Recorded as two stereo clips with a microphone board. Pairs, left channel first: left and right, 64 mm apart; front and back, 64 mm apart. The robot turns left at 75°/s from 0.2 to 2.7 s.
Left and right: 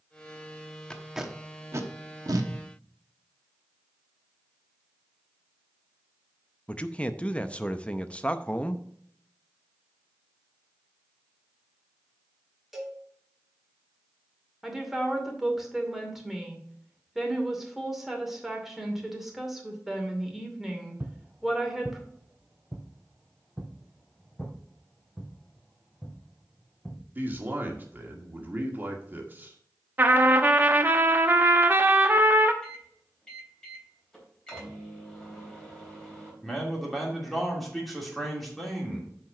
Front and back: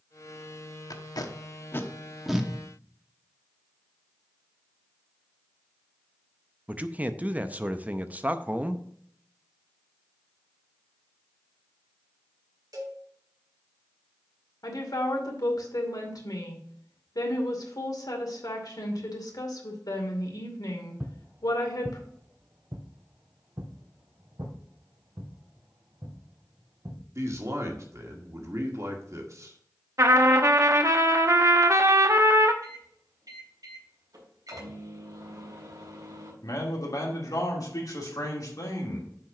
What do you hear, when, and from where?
0.9 s tape being pulled: 15° left, 0.9 m; by 2.5 s 110° right, 0.9 m
6.7 s a man speaking: 140° left, 0.5 m
12.7 s a cowbell: 175° right, 2.5 m
14.6 s a woman speaking: 5° right, 2.5 m
21.0 s footsteps: 125° right, 1.1 m; by 27.0 s 165° left, 3.5 m
27.1 s a man speaking: 145° right, 1.9 m
30.0 s a trumpet: 145° right, 0.9 m
32.6 s a microwave: 165° left, 3.5 m
36.4 s a man speaking: straight ahead, 2.5 m